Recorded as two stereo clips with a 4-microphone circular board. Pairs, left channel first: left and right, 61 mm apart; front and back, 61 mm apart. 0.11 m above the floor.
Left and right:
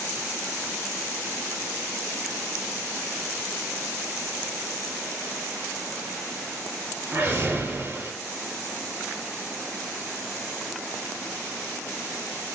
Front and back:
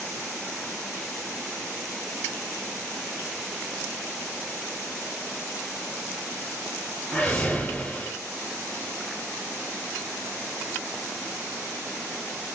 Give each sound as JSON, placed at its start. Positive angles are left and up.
{"t": 7.1, "sound": "a whoosh", "azimuth_deg": -55, "distance_m": 1.4}